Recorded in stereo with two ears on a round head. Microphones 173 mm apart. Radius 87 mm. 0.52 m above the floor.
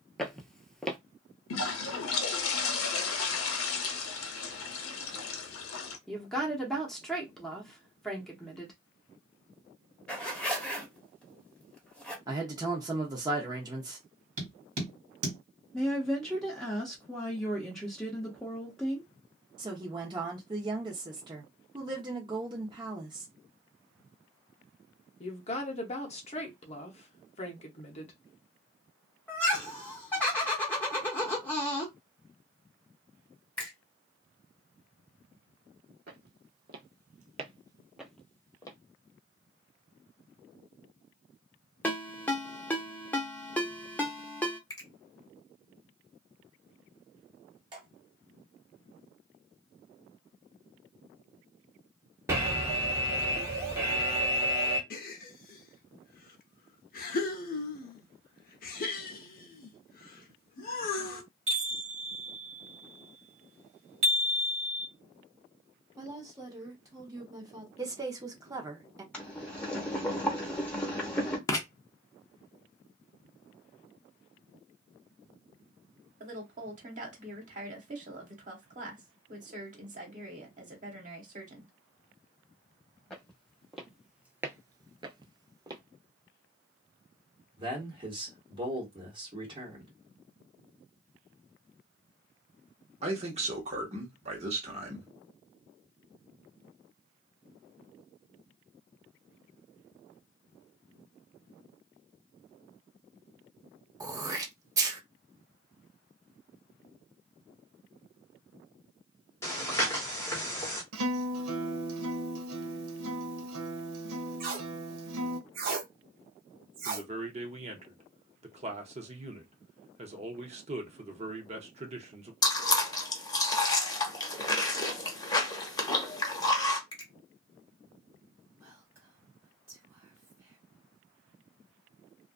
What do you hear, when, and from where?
0.2 s footsteps: 5° left (ahead or behind), 0.6 m
1.5 s a toilet flushing: 75° left (ahead or behind), 0.6 m
6.1 s a woman speaking: centre (ahead or behind), 0.9 m
10.1 s a zipper: 5° left (ahead or behind), 1.3 m
12.3 s a man speaking: 20° right (ahead or behind), 0.7 m
14.4 s tapping: 40° right (ahead or behind), 1.5 m
15.7 s a woman speaking: 5° left (ahead or behind), 0.7 m
19.6 s a woman speaking: 25° right (ahead or behind), 0.8 m
25.2 s a woman speaking: 35° left (ahead or behind), 0.8 m
29.3 s laughter: 10° left (ahead or behind), 0.9 m
33.6 s a finger snap: 5° left (ahead or behind), 1.5 m
36.1 s footsteps: 55° right (ahead or behind), 1.2 m; by 38.8 s 20° left (ahead or behind), 0.9 m
41.8 s a ringtone: 10° left (ahead or behind), 0.5 m
44.7 s a finger snap: 20° left (ahead or behind), 1.3 m
47.7 s dripping: 25° right (ahead or behind), 1.6 m
52.3 s an alarm: 15° right (ahead or behind), 1.1 m
54.9 s a gasp: 50° left (ahead or behind), 0.6 m
61.5 s a chime: 35° right (ahead or behind), 1.4 m
66.0 s a woman speaking: 20° right (ahead or behind), 1.0 m
67.8 s a woman speaking: 20° right (ahead or behind), 0.7 m
69.1 s boiling: 5° left (ahead or behind), 1.0 m
71.5 s writing: 15° left (ahead or behind), 0.6 m
76.2 s a woman speaking: 40° right (ahead or behind), 1.3 m
83.1 s footsteps: 5° left (ahead or behind), 1.4 m; by 85.8 s 20° right (ahead or behind), 1.0 m
87.6 s a man speaking: 25° right (ahead or behind), 1.5 m
93.0 s a man speaking: 35° right (ahead or behind), 1.2 m
104.0 s throat clearing: 20° right (ahead or behind), 0.6 m
109.4 s breathing: 15° left (ahead or behind), 1.2 m
110.9 s a guitar: 85° right, 0.7 m
114.4 s tape being pulled: 50° right (ahead or behind), 0.9 m
116.8 s a man speaking: 35° right (ahead or behind), 0.7 m
122.4 s chewing: 20° left (ahead or behind), 0.8 m
126.9 s a finger snap: 25° left (ahead or behind), 0.9 m
128.6 s whispering: 10° right (ahead or behind), 1.4 m